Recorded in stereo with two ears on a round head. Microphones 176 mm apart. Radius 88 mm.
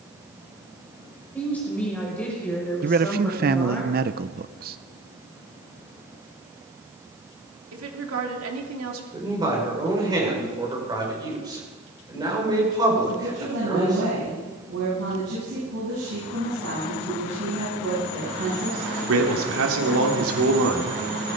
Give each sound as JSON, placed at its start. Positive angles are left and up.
{"t": 1.3, "sound": "a woman speaking", "side_deg": 10, "distance_m": 6.0}
{"t": 2.8, "sound": "a man speaking", "side_deg": -50, "distance_m": 0.8}
{"t": 7.7, "sound": "a woman speaking", "side_deg": -80, "distance_m": 3.0}
{"t": 9.1, "sound": "a man speaking", "side_deg": -20, "distance_m": 5.5}
{"t": 13.1, "sound": "a woman speaking", "side_deg": -85, "distance_m": 8.5}
{"t": 19.1, "sound": "a man speaking", "side_deg": -80, "distance_m": 2.5}